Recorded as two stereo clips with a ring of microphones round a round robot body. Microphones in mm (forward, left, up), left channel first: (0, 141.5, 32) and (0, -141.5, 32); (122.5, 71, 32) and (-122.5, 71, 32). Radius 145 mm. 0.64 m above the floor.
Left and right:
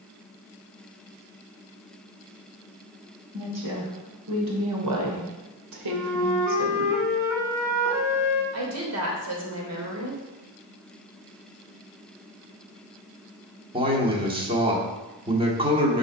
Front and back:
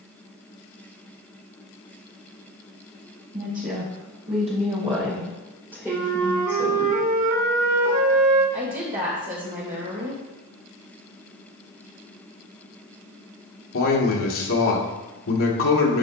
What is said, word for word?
Not yet. Lead me away. Take me to thee. I did that, says my memory. Finally I saw it. When that colored man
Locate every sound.
3.3 s a woman speaking: 120° right, 3 m; by 6.9 s 75° right, 1.8 m
5.9 s a flute: 170° right, 2.5 m
8.5 s a woman speaking: 120° right, 3 m
13.7 s a man speaking: 20° right, 1.8 m